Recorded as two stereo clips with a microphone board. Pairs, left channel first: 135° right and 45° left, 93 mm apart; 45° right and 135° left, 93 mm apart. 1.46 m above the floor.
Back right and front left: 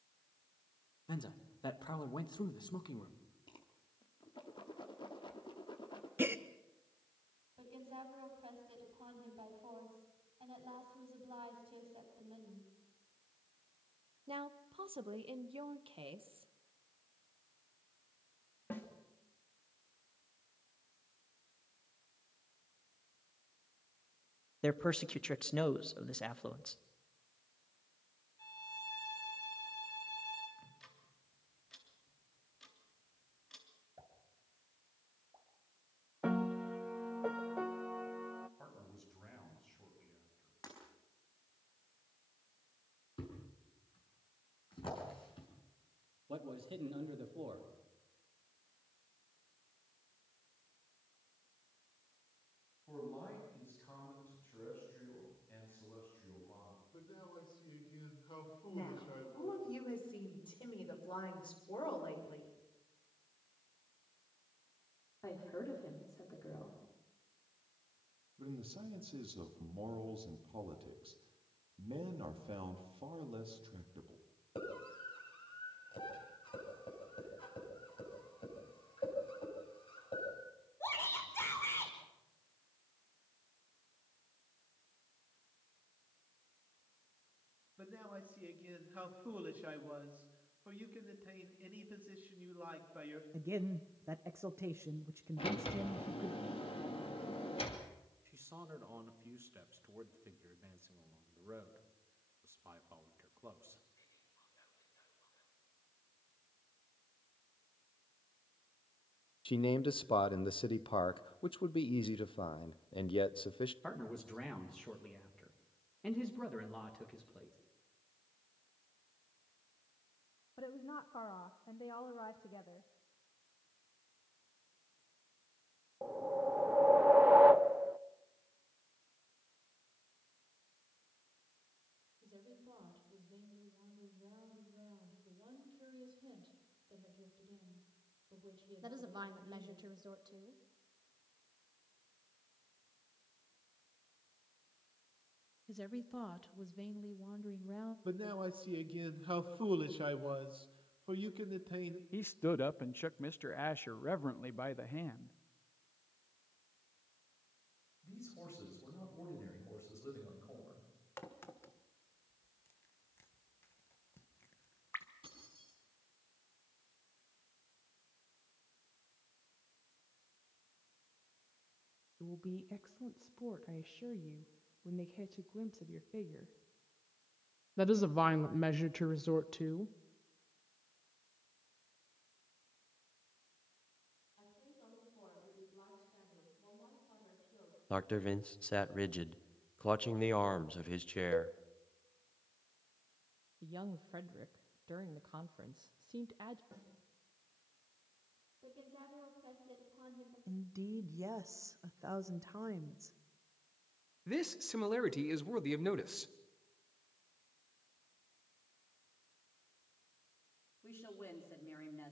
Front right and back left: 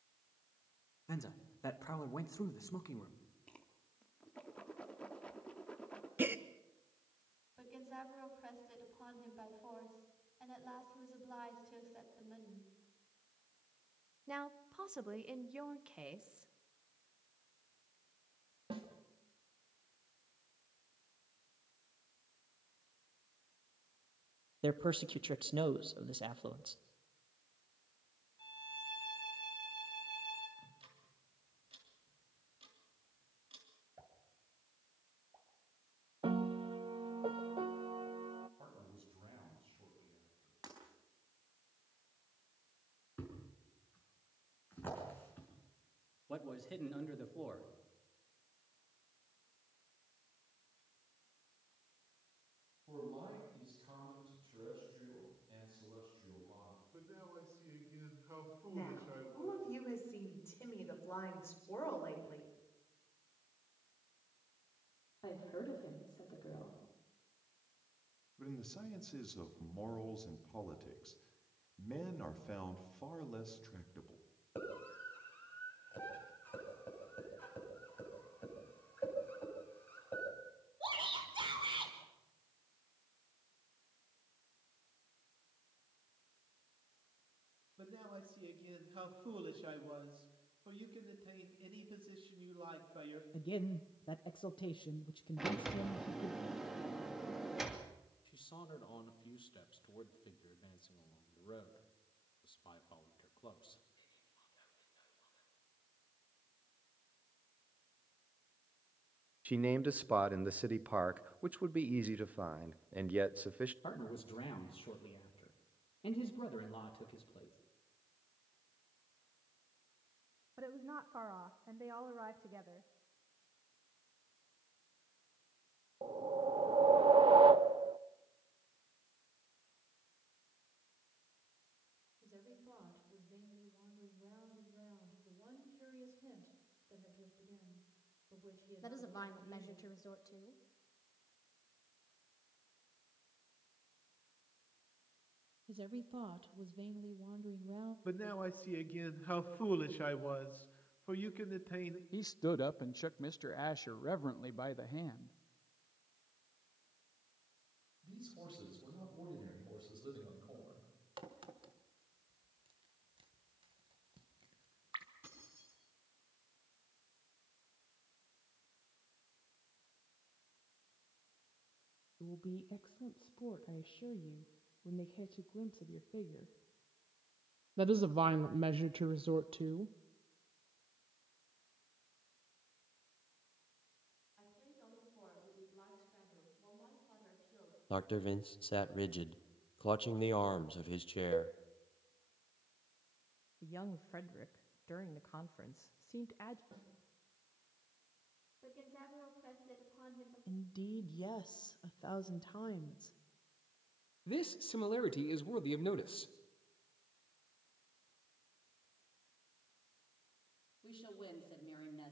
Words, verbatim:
Venza, that prowler went through the smoking room. But Gonzaburo pressed it upon him by force, and at last he was obliged to accept the money. Now, possibly in your case... Their persecutrix knows of this affluence. Partner was drowned shortly after. What was hidden under the floor? For light is common to terrestrial and celestial bodies. But now I see again how foolish now, I was. Who of you has seen Timmy the Flying Squirrel lately? I've heard of him, said the girl. But in the sciences of morals and politics, men are found far less tractable. But now I see again how foolish I was, for you can attain any position you like by your... Again, that exultation which convinced him he could... She sauntered on a few steps toward the figure advancing along the road. The spy followed her close. She named a spot in the city park which would be easy to find, and yet sufficient... Partner was drowned shortly after, and his brother-in-law took his place. But it was not far off, and they all arrived together. His every thought was vainly wandering round and round the one curious hint that had drifted in, but which he had... That is a violent measure to resort to. His every thought was vainly wandering round... But now I see again how foolish I was, for you can attain... He stood up and shook Mister Asher reverently by the hand. These horses were not ordinary horses living on corn. It will be excellent sport, I assure you, when they catch a glimpse of your figure. That is a violent measure to resort to. I think on the floor were the black shadows, while my partner stood. Doctor Vince sat rigid, clutching the arms of his chair. The young Frederick, during the conference, seemed agitated. But Gonzaburo pressed it upon him. Indeed, yes, a thousand times. This similarity is worthy of notice. We shall win, said Miriam Nesbitt.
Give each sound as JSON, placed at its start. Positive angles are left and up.
{"t": 1.1, "sound": "a man speaking", "azimuth_deg": -100, "distance_m": 1.6}
{"t": 3.5, "sound": "a whoosh", "azimuth_deg": -120, "distance_m": 1.5}
{"t": 6.2, "sound": "a gasp", "azimuth_deg": 90, "distance_m": 0.9}
{"t": 7.6, "sound": "a woman speaking", "azimuth_deg": 50, "distance_m": 8.5}
{"t": 14.3, "sound": "a woman speaking", "azimuth_deg": 55, "distance_m": 1.1}
{"t": 18.7, "sound": "a snare drum", "azimuth_deg": 155, "distance_m": 2.5}
{"t": 24.6, "sound": "a man speaking", "azimuth_deg": 145, "distance_m": 0.8}
{"t": 28.4, "sound": "a violin", "azimuth_deg": -90, "distance_m": 5.0}
{"t": 30.6, "sound": "ticking", "azimuth_deg": 140, "distance_m": 3.0}
{"t": 34.0, "sound": "a pop", "azimuth_deg": 85, "distance_m": 3.5}
{"t": 36.2, "sound": "a piano", "azimuth_deg": 125, "distance_m": 0.9}
{"t": 38.6, "sound": "a man speaking", "azimuth_deg": 140, "distance_m": 7.5}
{"t": 40.6, "sound": "breaking glass", "azimuth_deg": 180, "distance_m": 5.0}
{"t": 43.2, "sound": "a thud", "azimuth_deg": -115, "distance_m": 6.0}
{"t": 46.3, "sound": "a man speaking", "azimuth_deg": 45, "distance_m": 3.0}
{"t": 52.9, "sound": "a man speaking", "azimuth_deg": 155, "distance_m": 8.5}
{"t": 56.9, "sound": "a man speaking", "azimuth_deg": -165, "distance_m": 5.5}
{"t": 58.7, "sound": "a woman speaking", "azimuth_deg": -105, "distance_m": 6.5}
{"t": 65.2, "sound": "a woman speaking", "azimuth_deg": -80, "distance_m": 4.0}
{"t": 68.4, "sound": "a man speaking", "azimuth_deg": 40, "distance_m": 2.5}
{"t": 74.5, "sound": "a scream", "azimuth_deg": -115, "distance_m": 9.5}
{"t": 80.8, "sound": "a shout", "azimuth_deg": 160, "distance_m": 4.5}
{"t": 87.8, "sound": "a man speaking", "azimuth_deg": 120, "distance_m": 3.5}
{"t": 93.3, "sound": "a man speaking", "azimuth_deg": -15, "distance_m": 0.7}
{"t": 95.4, "sound": "a sliding door", "azimuth_deg": -140, "distance_m": 2.5}
{"t": 98.2, "sound": "a man speaking", "azimuth_deg": -20, "distance_m": 2.0}
{"t": 104.0, "sound": "whispering", "azimuth_deg": -85, "distance_m": 8.0}
{"t": 109.5, "sound": "a man speaking", "azimuth_deg": -150, "distance_m": 0.7}
{"t": 113.8, "sound": "a man speaking", "azimuth_deg": -50, "distance_m": 1.9}
{"t": 120.6, "sound": "a woman speaking", "azimuth_deg": -170, "distance_m": 0.9}
{"t": 126.0, "sound": "a whoosh", "azimuth_deg": 120, "distance_m": 0.6}
{"t": 132.2, "sound": "a woman speaking", "azimuth_deg": 75, "distance_m": 5.5}
{"t": 138.8, "sound": "a woman speaking", "azimuth_deg": 5, "distance_m": 2.0}
{"t": 145.7, "sound": "a woman speaking", "azimuth_deg": 140, "distance_m": 1.2}
{"t": 148.1, "sound": "a man speaking", "azimuth_deg": 25, "distance_m": 1.5}
{"t": 152.1, "sound": "a man speaking", "azimuth_deg": -75, "distance_m": 0.5}
{"t": 158.0, "sound": "a man speaking", "azimuth_deg": 165, "distance_m": 8.0}
{"t": 161.2, "sound": "a crack", "azimuth_deg": 160, "distance_m": 1.4}
{"t": 165.2, "sound": "keys jangling", "azimuth_deg": 70, "distance_m": 9.5}
{"t": 172.2, "sound": "a woman speaking", "azimuth_deg": -45, "distance_m": 0.8}
{"t": 177.8, "sound": "a woman speaking", "azimuth_deg": 140, "distance_m": 0.5}
{"t": 184.4, "sound": "a woman speaking", "azimuth_deg": -130, "distance_m": 9.5}
{"t": 187.9, "sound": "a man speaking", "azimuth_deg": -55, "distance_m": 0.8}
{"t": 191.3, "sound": "a cowbell", "azimuth_deg": 60, "distance_m": 0.9}
{"t": 193.6, "sound": "a woman speaking", "azimuth_deg": 10, "distance_m": 0.6}
{"t": 196.7, "sound": "a snare drum", "azimuth_deg": 100, "distance_m": 4.0}
{"t": 198.6, "sound": "a woman speaking", "azimuth_deg": 55, "distance_m": 4.5}
{"t": 200.5, "sound": "a woman speaking", "azimuth_deg": -10, "distance_m": 1.0}
{"t": 204.3, "sound": "a man speaking", "azimuth_deg": -40, "distance_m": 1.1}
{"t": 210.8, "sound": "a woman speaking", "azimuth_deg": -70, "distance_m": 5.0}